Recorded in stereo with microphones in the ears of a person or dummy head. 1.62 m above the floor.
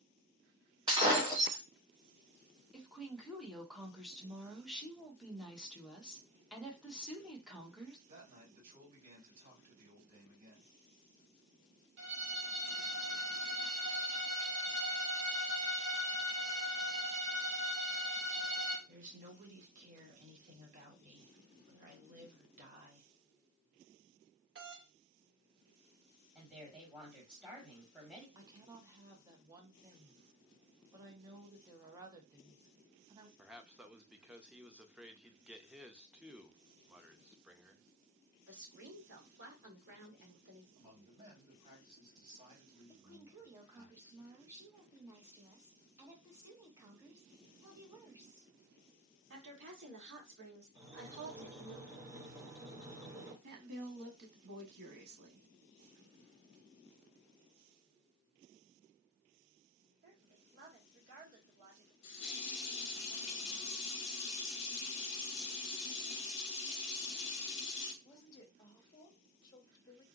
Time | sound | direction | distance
0.9 | breaking glass | 25° right (ahead or behind) | 1.5 m
2.7 | a woman speaking | centre (ahead or behind) | 1.0 m
8.1 | a man speaking | 45° right (ahead or behind) | 3 m
12.0 | a violin | 70° right (ahead or behind) | 1.3 m
18.9 | a woman speaking | 40° right (ahead or behind) | 1.5 m
24.6 | a doorbell | 55° right (ahead or behind) | 0.8 m
26.4 | a woman speaking | 10° right (ahead or behind) | 1.7 m
28.4 | a woman speaking | 20° right (ahead or behind) | 1.0 m
33.4 | a man speaking | 5° right (ahead or behind) | 0.5 m
38.5 | a woman speaking | 70° right (ahead or behind) | 1.9 m
40.8 | a man speaking | 25° right (ahead or behind) | 2.0 m
42.9 | a woman speaking | 15° right (ahead or behind) | 1.2 m
49.3 | a woman speaking | 65° right (ahead or behind) | 1.5 m
50.8 | breathing | 25° right (ahead or behind) | 2 m
53.4 | a woman speaking | 70° right (ahead or behind) | 1.1 m
60.0 | a woman speaking | 55° right (ahead or behind) | 2.0 m
62.0 | a running tap | 35° left (ahead or behind) | 0.9 m
68.0 | a woman speaking | 25° left (ahead or behind) | 1.4 m